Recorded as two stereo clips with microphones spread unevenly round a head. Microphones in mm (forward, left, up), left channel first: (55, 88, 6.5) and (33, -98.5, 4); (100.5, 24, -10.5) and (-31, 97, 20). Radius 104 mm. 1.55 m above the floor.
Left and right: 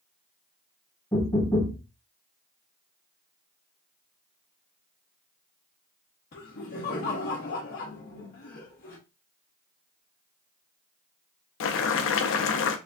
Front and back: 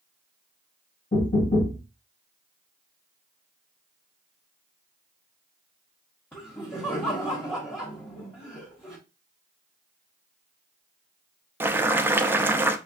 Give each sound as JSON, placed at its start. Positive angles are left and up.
{"t": 1.1, "sound": "knocking", "azimuth_deg": 10, "distance_m": 1.3}
{"t": 6.3, "sound": "laughter", "azimuth_deg": 45, "distance_m": 1.0}
{"t": 11.6, "sound": "boiling", "azimuth_deg": 70, "distance_m": 0.6}